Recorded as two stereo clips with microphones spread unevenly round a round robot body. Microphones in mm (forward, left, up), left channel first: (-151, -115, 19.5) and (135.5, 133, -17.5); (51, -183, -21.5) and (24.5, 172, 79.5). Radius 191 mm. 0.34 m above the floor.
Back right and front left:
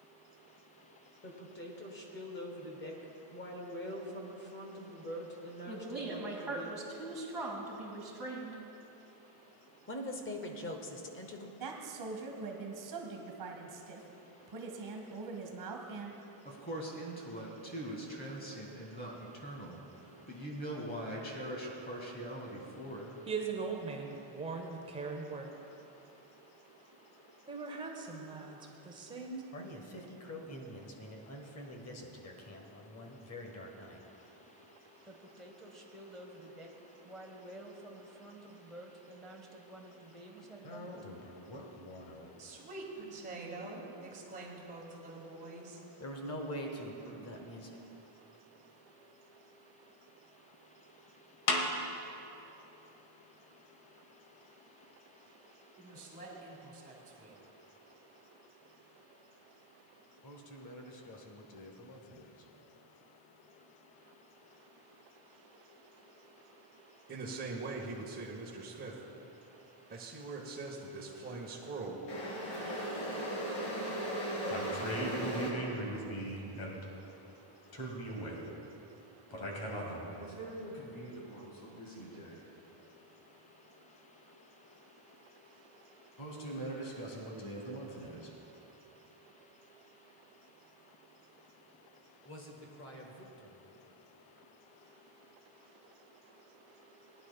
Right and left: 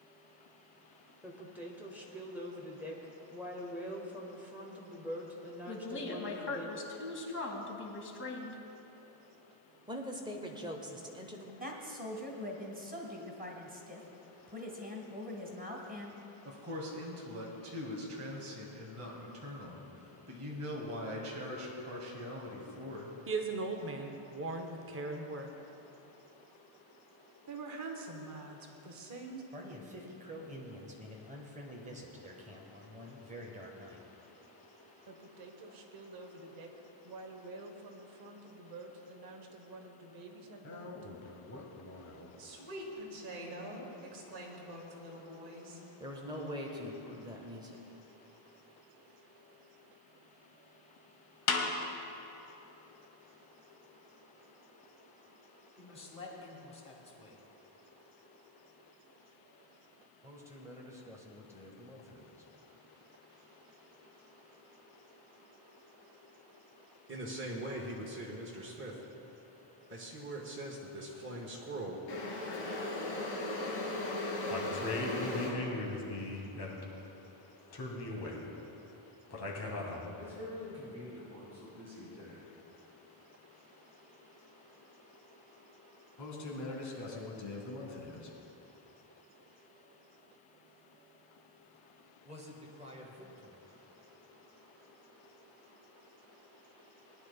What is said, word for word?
A potato spilled over the deck, while a whale from the front of the boat announced... With Liam, my heart was too strong to be restrained. One of his favorite jokes is to enter the... That soldier, who had been so dignified and stiff, put his hand over his mouth and... Of course, intellect, too, is transient and not eternal. But you know why I cherish a partiality for it. He is an old man, worn with care and work. They were handsome lads with the same... A party of fifty Crow Indians made an unfriendly visit to their camp on one very dark night. A potato spilled over the deck, while a whale from the front of the boat announced that one of the babies had... How what wild? Sweet potato! Exclaimed both the little boys. There was no way to improve that music. We must let impulse have its way. Those two men are discussing the table of feelings. In the same way, he would say to Mister Smith, I see where it says that this flying squirrel... I'm afraid you will be angry with me and turn me away, but I cannot help it. It's never convenient that one so busy a day. Those two men are discussing what day of the month it is. Was it the cry of victory?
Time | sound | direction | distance
1.2 | a woman speaking | 140° right | 1.4 m
5.7 | a woman speaking | 45° right | 2 m
9.9 | a woman speaking | 170° right | 1.0 m
11.6 | a woman speaking | 20° left | 1.7 m
16.4 | a man speaking | 150° left | 2.5 m
23.3 | a woman speaking | 60° left | 0.9 m
27.5 | a woman speaking | 95° left | 1.3 m
29.5 | a man speaking | 175° left | 1.4 m
35.1 | a woman speaking | 125° left | 1.3 m
40.6 | a man speaking | 120° right | 1.5 m
42.4 | a woman speaking | 100° left | 2 m
46.0 | a man speaking | 170° right | 1.1 m
51.5 | a snare drum | 120° right | 1.2 m
55.8 | a man speaking | 25° right | 2.5 m
60.2 | a man speaking | 170° right | 1.2 m
67.1 | a man speaking | 40° left | 1.3 m
72.1 | boiling | 115° right | 3 m
74.5 | a man speaking | 110° right | 2.5 m
80.2 | a man speaking | 175° right | 4 m
86.2 | a man speaking | 115° right | 2.5 m
92.2 | a man speaking | straight behind | 1.6 m